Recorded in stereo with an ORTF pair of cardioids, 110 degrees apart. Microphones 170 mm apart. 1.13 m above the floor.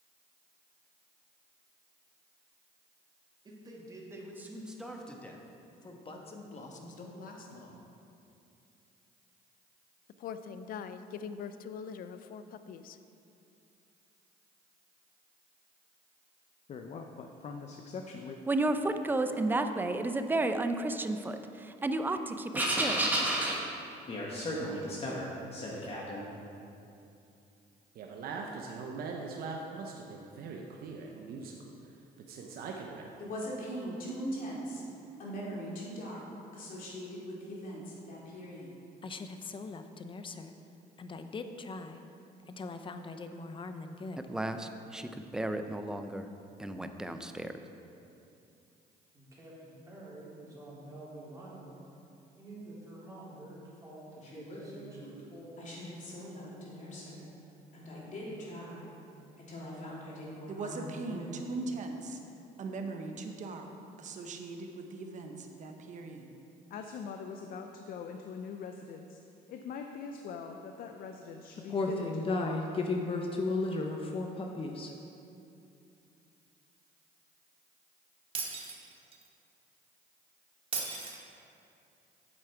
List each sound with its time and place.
3.5 s a man speaking: 25° right, 1.6 m; by 7.9 s 65° left, 1.7 m
10.1 s a woman speaking: 65° left, 0.5 m
16.7 s a man speaking: 45° left, 0.6 m
18.5 s a woman speaking: 10° right, 0.5 m
22.5 s writing: 10° right, 1.5 m
24.1 s a man speaking: 40° left, 1.4 m
27.9 s a man speaking: 65° right, 0.9 m
33.2 s a woman speaking: 55° left, 2.5 m
39.0 s a woman speaking: 30° left, 0.6 m
44.2 s a man speaking: 5° right, 0.5 m
49.1 s a man speaking: 20° right, 3.5 m
54.1 s a man speaking: 40° left, 3.5 m
55.6 s a woman speaking: 50° left, 3 m
60.5 s a woman speaking: 50° right, 1.0 m
66.7 s a woman speaking: 65° left, 0.6 m
71.6 s a woman speaking: 35° left, 0.7 m
78.3 s breaking glass: 35° right, 1.4 m